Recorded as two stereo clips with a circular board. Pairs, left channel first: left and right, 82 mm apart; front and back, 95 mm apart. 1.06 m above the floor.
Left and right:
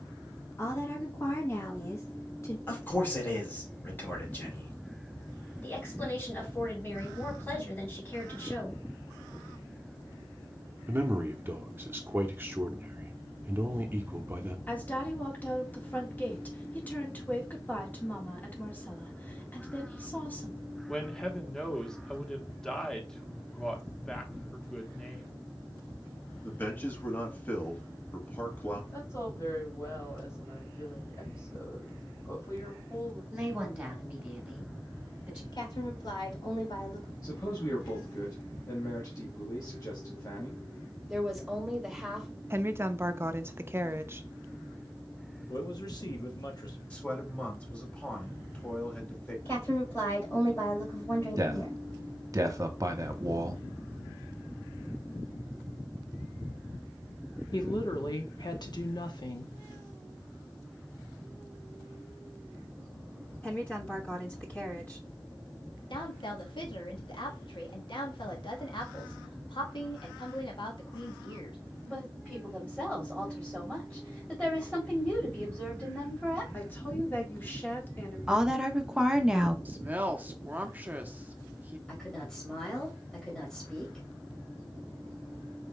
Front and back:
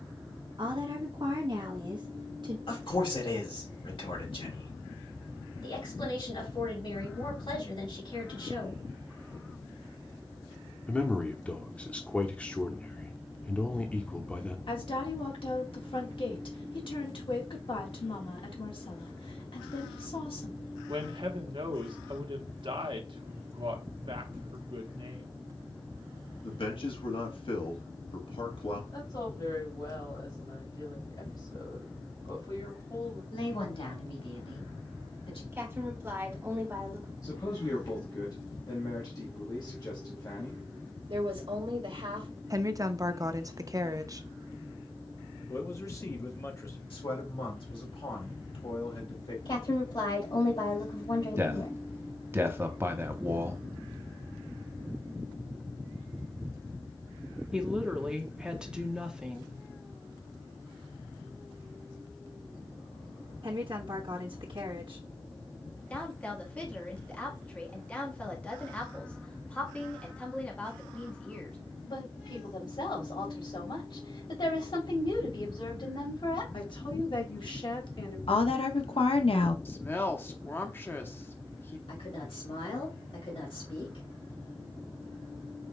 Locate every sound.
0.6 s a woman speaking: 145° left, 1.2 m
2.7 s a man speaking: 25° left, 3 m
5.6 s a woman speaking: 25° left, 4 m
10.9 s a man speaking: 65° right, 0.8 m
14.7 s a woman speaking: 20° left, 1.6 m
20.9 s a man speaking: 170° left, 1.1 m
26.4 s a man speaking: 25° left, 1.4 m
28.9 s a woman speaking: 40° left, 4 m
33.3 s a woman speaking: 10° right, 3 m
35.5 s a woman speaking: 115° left, 2.5 m
37.2 s a man speaking: 45° left, 1.4 m
41.1 s a woman speaking: 175° right, 1.6 m
42.5 s a woman speaking: 140° right, 0.6 m
45.5 s a man speaking: 55° left, 1.2 m
46.9 s a man speaking: 15° left, 2 m
49.5 s a woman speaking: 30° left, 4 m
51.4 s a man speaking: 120° right, 0.9 m
57.5 s a woman speaking: 100° left, 1.0 m
63.4 s a woman speaking: 155° left, 1.2 m
65.9 s a woman speaking: 75° left, 1.5 m
71.8 s a woman speaking: 20° left, 3.5 m
76.5 s a woman speaking: 25° left, 1.5 m
78.3 s a woman speaking: 10° right, 0.8 m
79.7 s a woman speaking: 45° right, 0.8 m
81.9 s a woman speaking: 10° left, 2.5 m